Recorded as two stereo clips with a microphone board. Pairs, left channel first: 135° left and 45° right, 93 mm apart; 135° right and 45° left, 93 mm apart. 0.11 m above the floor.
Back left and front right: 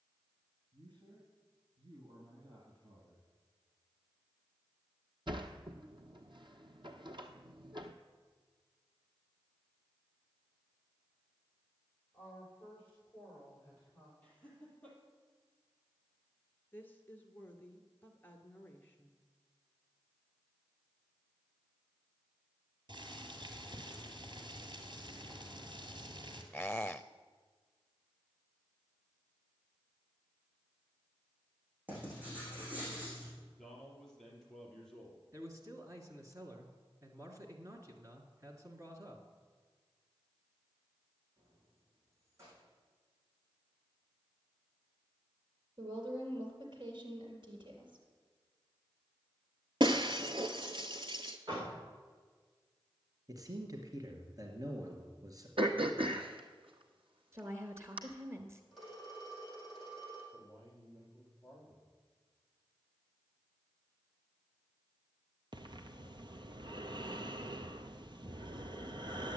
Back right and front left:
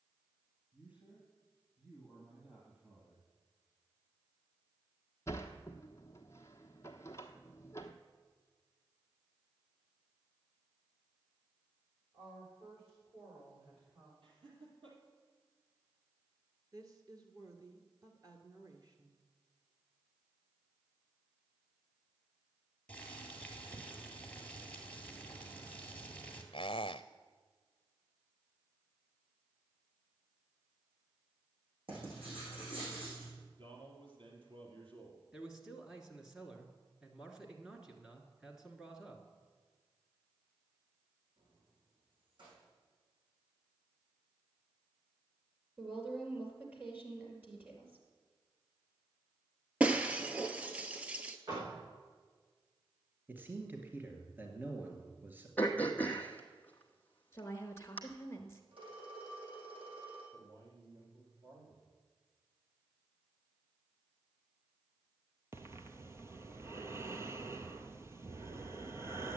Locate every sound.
0.7 s a man speaking: 30° right, 3.5 m
5.3 s a sliding door: 75° right, 0.9 m
12.1 s a woman speaking: 60° left, 6.5 m
14.2 s laughter: 60° left, 4 m
16.7 s a woman speaking: 75° left, 1.6 m
22.9 s boiling: 60° right, 2.0 m
26.5 s a squeak: 150° right, 0.5 m
31.9 s writing: 30° left, 6.5 m
33.6 s a man speaking: 50° left, 3 m
35.3 s a man speaking: 35° right, 1.6 m
41.4 s keys jangling: 15° left, 5 m
45.8 s a woman speaking: 25° right, 3 m
49.8 s breaking glass: 30° right, 0.9 m
51.5 s a door slam: straight ahead, 6.5 m
53.3 s a man speaking: 20° right, 1.9 m
55.6 s throat clearing: 65° right, 1.2 m
57.3 s a woman speaking: 90° right, 1.4 m
58.7 s a phone ringing: 45° left, 4 m
60.3 s a man speaking: 50° left, 5 m
65.5 s breathing: 15° right, 0.8 m